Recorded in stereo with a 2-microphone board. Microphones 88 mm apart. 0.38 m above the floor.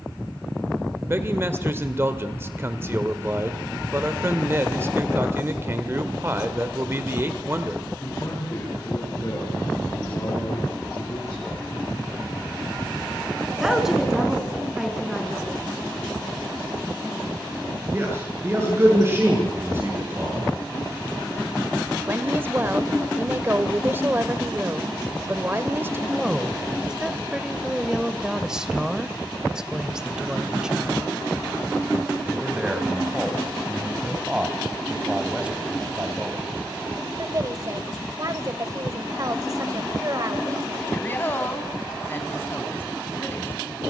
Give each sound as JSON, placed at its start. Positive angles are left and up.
{"t": 1.0, "sound": "a man speaking", "side_deg": -30, "distance_m": 1.6}
{"t": 8.0, "sound": "a man speaking", "side_deg": 35, "distance_m": 7.5}
{"t": 13.6, "sound": "a woman speaking", "side_deg": -5, "distance_m": 4.0}
{"t": 17.9, "sound": "a man speaking", "side_deg": -30, "distance_m": 7.0}
{"t": 22.1, "sound": "a woman speaking", "side_deg": -25, "distance_m": 1.1}
{"t": 26.1, "sound": "a woman speaking", "side_deg": -10, "distance_m": 1.4}
{"t": 32.2, "sound": "a man speaking", "side_deg": -15, "distance_m": 3.0}
{"t": 37.2, "sound": "a woman speaking", "side_deg": -40, "distance_m": 1.4}
{"t": 40.9, "sound": "a woman speaking", "side_deg": 25, "distance_m": 2.5}